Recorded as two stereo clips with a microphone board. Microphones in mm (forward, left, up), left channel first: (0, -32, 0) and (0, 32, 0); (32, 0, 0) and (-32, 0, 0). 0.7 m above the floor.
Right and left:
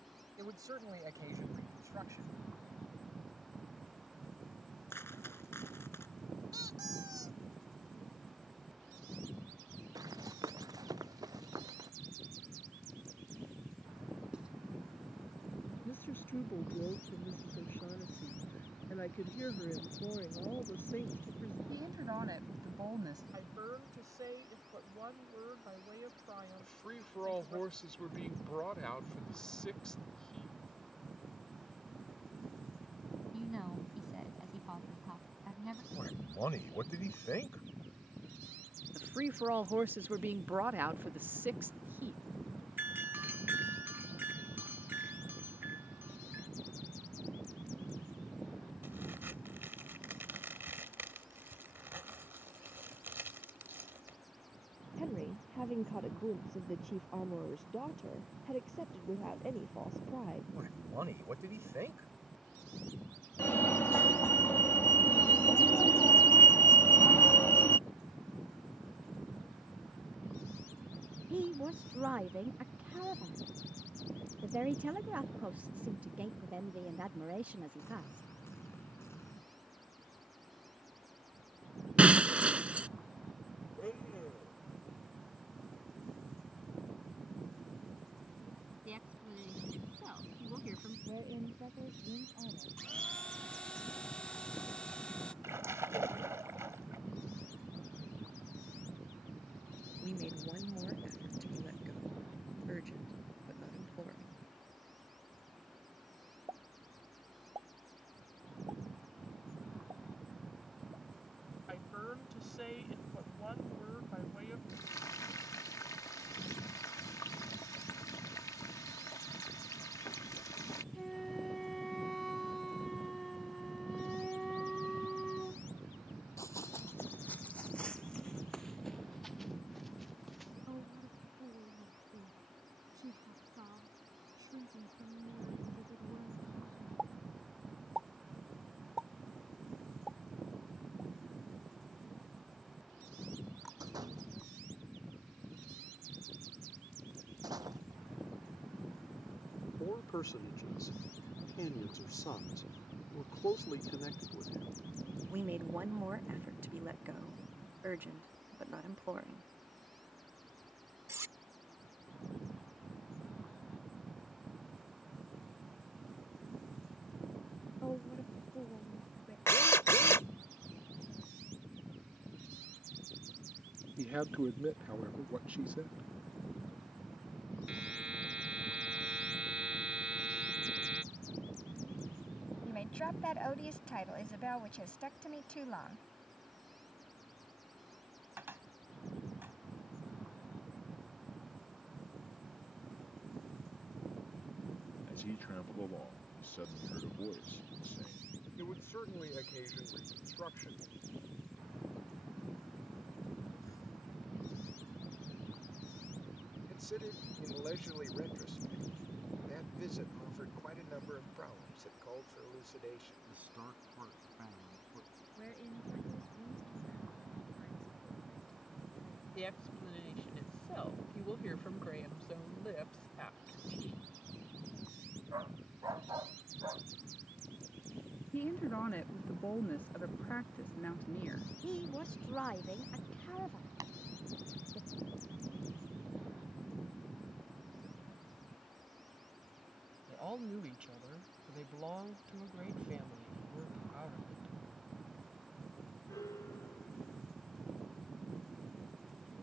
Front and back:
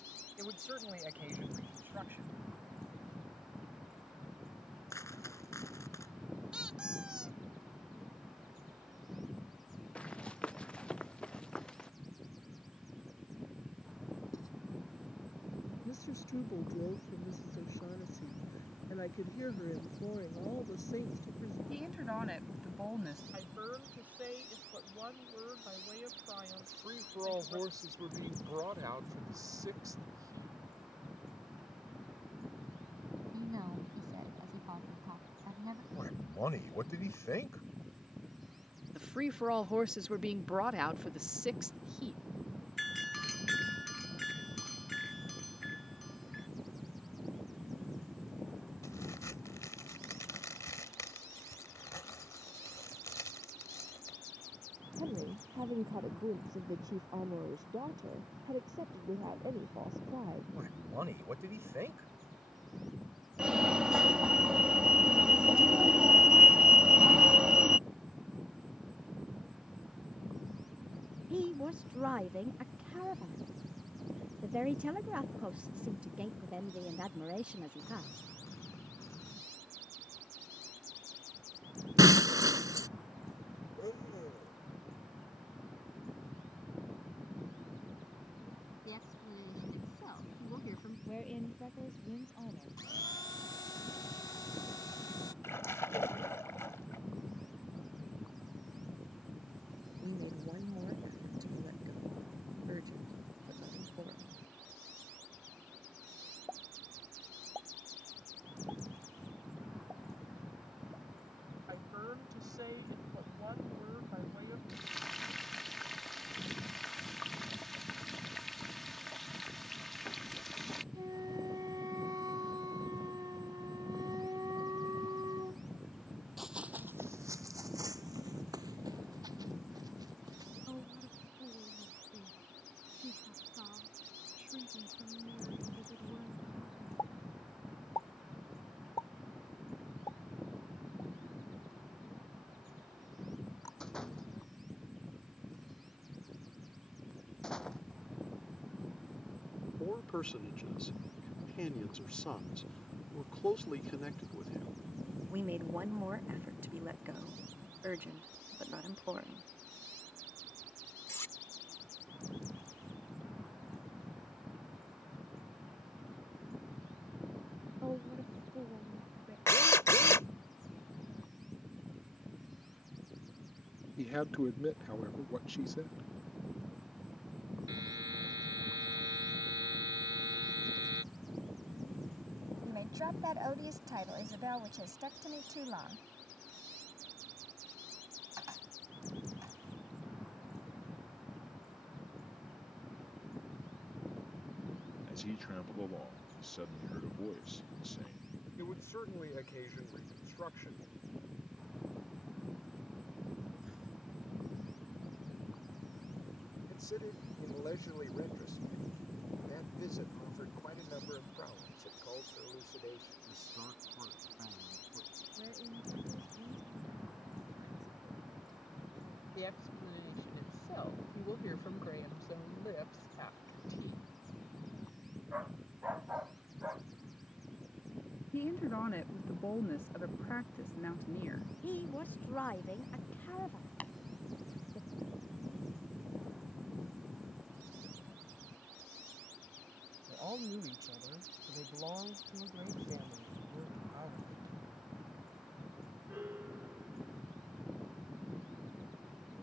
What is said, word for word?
it would certainly occasion reconstruction. Mister Struble drove for Missus O'Shaughnessy, and I could hear her imploring all the saints to preserve. He entered on it with the boldness I burn to say is but one word by way of triumph. Free-for-all horses were being brought out for the sixth. You know, he said, as he paused his talk, I've never... Why, money, what did he think? The free-for-all horses were being brought out for the sixth heat. Henry, having caught a glimpse of the chief armorer's daughter, had accepted without any false pride. Why, money, what did he think? He was driving a caravan. The very telegraph posts seemed to gape with envy and admiration as he passed. The explanation itself you will hear from wherein Freckles wins honor. We made one more effort to be let go, urgent but not informed. I burn to say is but one word by way of... Shrinking from nearing as if it were impossible. Four personages, companions or sons, were closely connected with him. We made one more effort to be let go, urgent but not imploring. Oh, what a fool you've been. He had to admit, however, what she said. You may drop that odious title, Isabel, which has stuck to me too long. As he trampled along, he suddenly heard a voice saying, "It would certainly occasion reconstruction." Considered in leisurely retrospect, that visit offered quite a number of problems that called for elucidation. The stark heart found what... Wherein Freckles wins honor and finally fulfills his dream. The explanation itself you will hear from Graham's own lips after tea. He entered on it with the boldness of a practiced mountaineer. He was driving a caravan. The They all knew each other, for they belonged to a great family and were proud of it.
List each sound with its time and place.
0.4 s a man speaking: 100° left; by 2.3 s 125° left
4.9 s a dropped coin: 40° right
6.5 s a squeak: 100° left
9.9 s running footsteps: 70° left; by 11.9 s 75° left
14.3 s writing: 15° left
15.8 s a woman speaking: 35° right
21.7 s a woman speaking: 95° left
23.3 s a woman speaking: 115° left
26.6 s a woman speaking: 170° right
33.3 s a woman speaking: 175° left
35.9 s a man speaking: 40° right
39.0 s a woman speaking: 110° left
42.8 s a doorbell: 90° left
48.8 s a crack: 35° left
55.0 s a woman speaking: 175° right
60.5 s a man speaking: 135° left
63.4 s a fire alarm: 115° right
71.3 s a woman speaking: 130° left
77.8 s an explosion: 40° right
82.0 s breaking glass: 160° left
83.8 s a blender: 20° right
88.8 s a woman speaking: 20° left
91.1 s a woman speaking: 75° left
92.8 s a blender: 15° right
95.4 s a splash: 45° left
100.0 s a woman speaking: straight behind
106.5 s a pop: 110° left
111.7 s a woman speaking: 175° left
114.7 s frying: 90° right
120.9 s a flute: 175° right
126.4 s running footsteps: 95° right; by 130.5 s straight behind
130.7 s a woman speaking: 100° left
137.0 s a pop: straight ahead
143.8 s a door slam: 80° left
149.8 s a man speaking: 75° right
155.3 s a woman speaking: 135° left
161.1 s cutlery clinking: 45° left
167.8 s a woman speaking: 150° right
169.5 s a drill: 45° right
174.0 s a man speaking: 100° left
177.7 s a buzzer: 165° left
182.7 s a woman speaking: 165° right
188.4 s a cupboard door: 145° left
195.1 s a man speaking: 80° right
198.6 s a man speaking: 45° right
203.6 s an explosion: 105° right
206.7 s a man speaking: 5° right
213.3 s a man speaking: 155° left
215.4 s a woman speaking: 170° right
219.3 s a woman speaking: 15° right
225.3 s a dog barking: 115° left
228.3 s a woman speaking: 40° right
231.6 s a woman speaking: 30° right
233.8 s tapping: 65° left
240.1 s a woman speaking: 165° left
246.1 s a piano: 125° right